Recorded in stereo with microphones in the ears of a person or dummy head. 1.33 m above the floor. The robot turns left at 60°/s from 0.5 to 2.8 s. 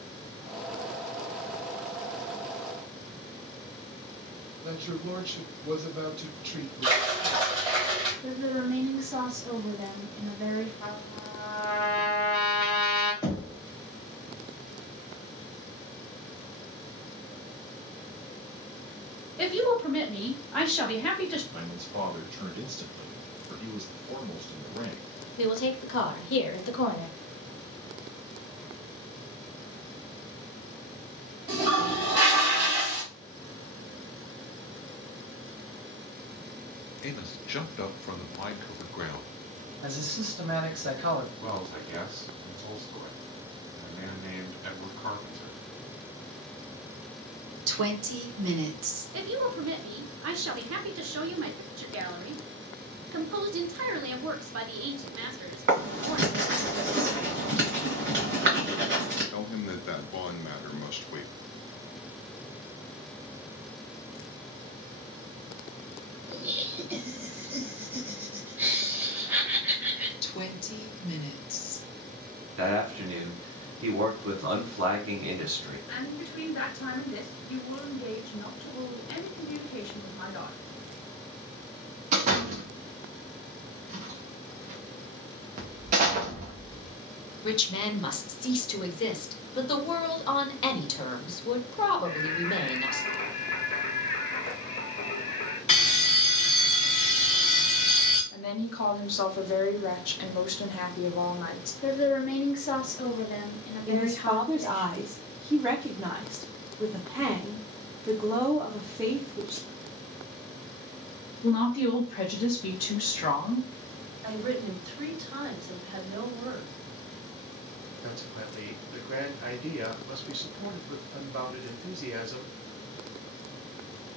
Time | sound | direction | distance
4.6 | a man speaking | 25° right (ahead or behind) | 1.5 m
6.8 | a splash | 30° right (ahead or behind) | 1.8 m
8.2 | a woman speaking | 20° right (ahead or behind) | 1.5 m
10.8 | a trumpet | 25° left (ahead or behind) | 1.2 m
13.2 | knocking | 15° left (ahead or behind) | 0.6 m
19.4 | a woman speaking | centre (ahead or behind) | 0.9 m
21.5 | a man speaking | 55° right (ahead or behind) | 1.5 m
25.4 | a woman speaking | 70° left (ahead or behind) | 1.0 m
31.5 | a toilet flushing | 25° right (ahead or behind) | 1.8 m
37.0 | a man speaking | 50° left (ahead or behind) | 0.6 m
39.8 | a man speaking | 80° right | 1.4 m
41.4 | a man speaking | 75° right (ahead or behind) | 1.8 m
47.7 | a woman speaking | 75° right (ahead or behind) | 0.8 m
49.1 | a woman speaking | 80° right | 0.8 m
55.7 | writing | 50° right (ahead or behind) | 1.6 m
59.3 | a man speaking | 65° left (ahead or behind) | 0.6 m
66.3 | laughter | 10° right (ahead or behind) | 1.1 m
70.2 | a woman speaking | 30° left (ahead or behind) | 0.7 m
72.6 | a man speaking | 65° right (ahead or behind) | 1.1 m
75.9 | a woman speaking | 70° left (ahead or behind) | 1.2 m
82.1 | a door slam | 45° right (ahead or behind) | 0.9 m
87.4 | a woman speaking | 30° left (ahead or behind) | 0.9 m
92.0 | singing | 30° left (ahead or behind) | 0.9 m
95.7 | a bell | 35° left (ahead or behind) | 0.8 m
98.3 | a woman speaking | 75° left (ahead or behind) | 0.9 m
101.8 | a woman speaking | 35° left (ahead or behind) | 0.8 m
103.9 | a woman speaking | 10° right (ahead or behind) | 0.5 m
111.4 | a woman speaking | 40° left (ahead or behind) | 0.6 m
114.2 | a woman speaking | 25° right (ahead or behind) | 1.6 m
118.0 | a man speaking | 70° right (ahead or behind) | 1.6 m